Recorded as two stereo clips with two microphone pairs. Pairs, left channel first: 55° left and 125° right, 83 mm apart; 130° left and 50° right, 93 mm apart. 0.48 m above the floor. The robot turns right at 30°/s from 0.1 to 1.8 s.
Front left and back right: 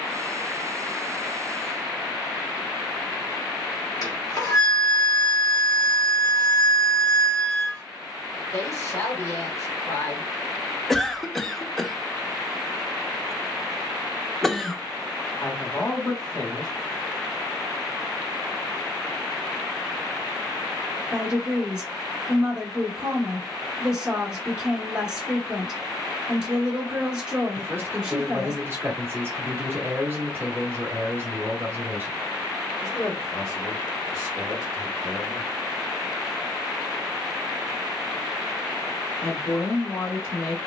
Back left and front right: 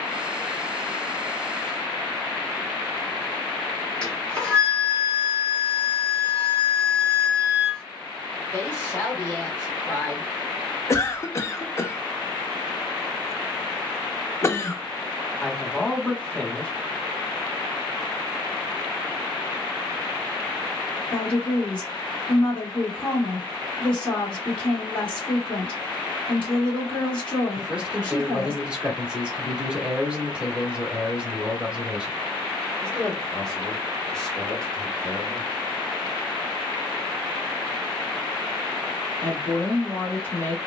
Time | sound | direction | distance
4.0 | a flute | 50° left | 1.5 m
8.5 | a woman speaking | 75° left | 1.7 m
10.9 | a cough | 140° left | 0.7 m
15.4 | a man speaking | 60° left | 1.5 m
21.1 | a woman speaking | straight behind | 1.2 m
27.6 | a man speaking | 115° right | 1.5 m
32.8 | a man speaking | 45° left | 1.9 m
39.2 | a woman speaking | 65° left | 1.4 m